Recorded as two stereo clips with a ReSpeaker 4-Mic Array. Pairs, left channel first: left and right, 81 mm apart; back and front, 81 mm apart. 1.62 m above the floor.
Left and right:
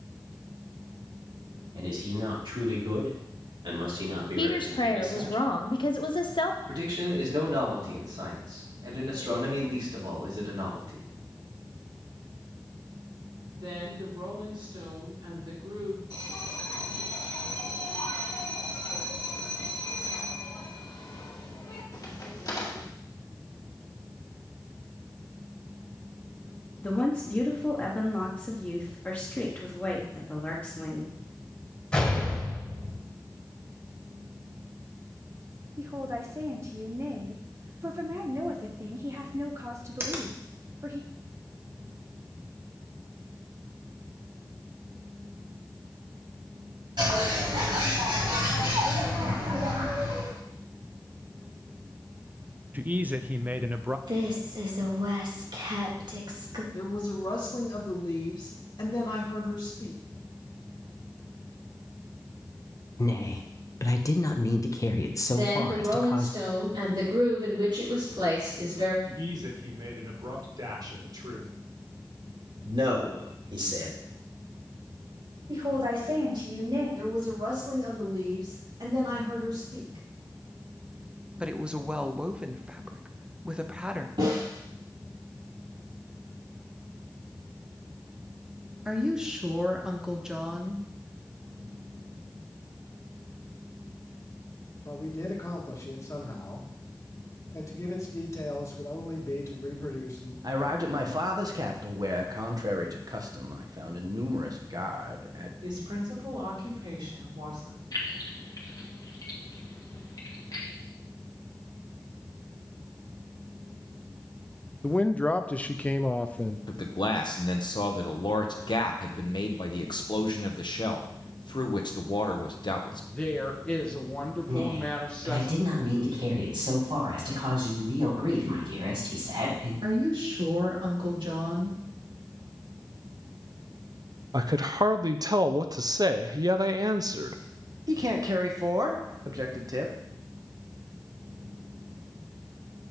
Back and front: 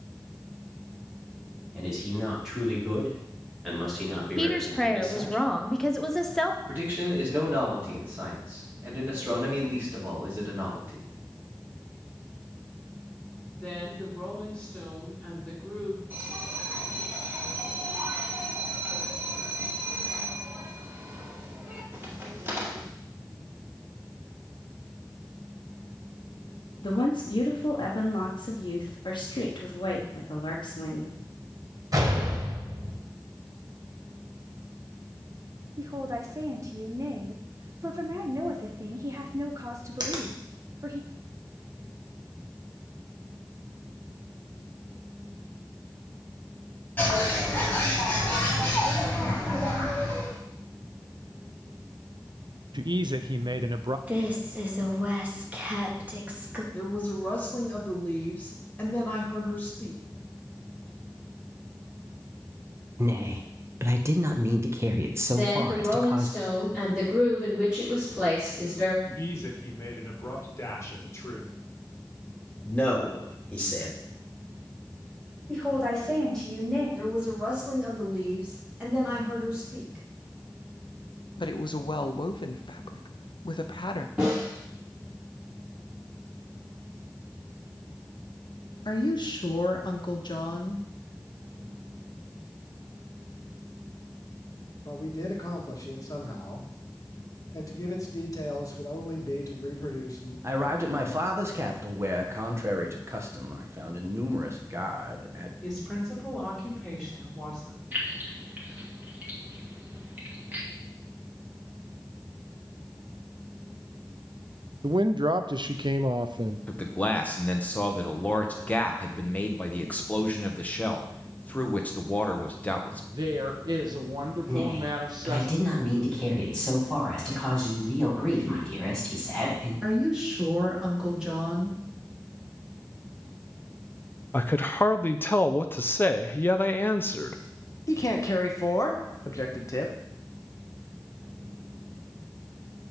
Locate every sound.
1.7 s a man speaking: 85° right, 4 m; by 5.4 s 105° right, 1.4 m
4.4 s a woman speaking: 95° left, 0.9 m
6.7 s a man speaking: 65° right, 3 m
13.5 s a woman speaking: 100° right, 4.5 m
16.1 s a bell: 65° left, 2 m
21.9 s a crack: 60° left, 2 m
26.8 s a woman speaking: 160° left, 1.1 m
31.9 s an explosion: 15° left, 2.0 m
35.8 s a woman speaking: 45° right, 0.9 m
40.0 s a finger snap: 30° right, 1.2 m
47.0 s a bird: 110° right, 3 m
52.7 s a man speaking: 20° right, 0.5 m
54.1 s a woman speaking: 70° right, 1.8 m
56.7 s a woman speaking: 115° left, 1.9 m
63.0 s a woman speaking: 50° left, 0.9 m
65.3 s a woman speaking: 80° right, 4.5 m
69.0 s a man speaking: 125° right, 1.8 m
72.6 s a man speaking: 105° right, 2.5 m
75.5 s a woman speaking: 95° right, 5 m
77.0 s a woman speaking: 75° right, 3.5 m
81.4 s a woman speaking: 170° right, 0.7 m
84.2 s a snare drum: 80° right, 4 m
88.8 s a woman speaking: 170° right, 1.2 m
94.8 s a man speaking: 140° left, 1.6 m
100.4 s a man speaking: 55° right, 1.2 m
105.6 s a woman speaking: 85° right, 4.5 m
107.9 s keys jangling: 65° left, 1.5 m
114.8 s a man speaking: 15° left, 0.5 m
116.7 s a man speaking: 110° left, 1.1 m
123.1 s a woman speaking: 15° left, 1.0 m
124.5 s a woman speaking: 95° right, 5 m
129.8 s a woman speaking: 80° right, 2.5 m
134.3 s a man speaking: 120° right, 0.6 m
137.9 s a man speaking: 130° right, 0.9 m